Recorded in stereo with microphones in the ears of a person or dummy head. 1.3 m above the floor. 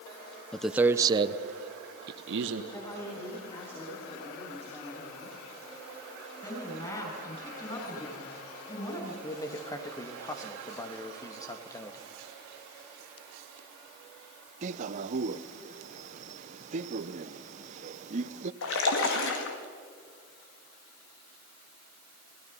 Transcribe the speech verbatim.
But the third said, Usually. It would make it practically impossible for Bonnie to refuse this hospitality. Tenta na rua. Tem problema. E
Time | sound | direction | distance
0.5 | a man speaking | 5° left (ahead or behind) | 0.8 m
2.7 | a man speaking | 10° left (ahead or behind) | 3 m
6.4 | a woman speaking | 25° left (ahead or behind) | 7 m
9.2 | a man speaking | 15° left (ahead or behind) | 1.4 m
14.6 | a man speaking | 40° right (ahead or behind) | 0.7 m
18.6 | a splash | 65° left (ahead or behind) | 1.8 m